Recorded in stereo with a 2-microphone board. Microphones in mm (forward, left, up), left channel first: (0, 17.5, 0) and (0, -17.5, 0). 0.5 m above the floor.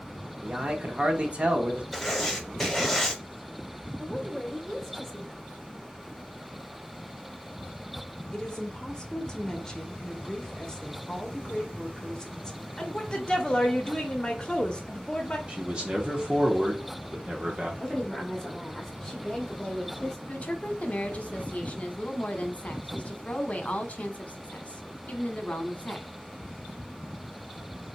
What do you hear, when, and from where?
0.4 s a man speaking: 35° right (ahead or behind), 0.8 m
1.9 s writing: centre (ahead or behind), 0.9 m
4.0 s a woman speaking: centre (ahead or behind), 1.3 m
8.3 s a woman speaking: 20° left (ahead or behind), 0.9 m
12.8 s a woman speaking: 25° left (ahead or behind), 0.9 m
15.5 s a man speaking: 25° right (ahead or behind), 0.7 m
17.8 s a woman speaking: 15° left (ahead or behind), 1.1 m
20.3 s a woman speaking: 40° left (ahead or behind), 0.9 m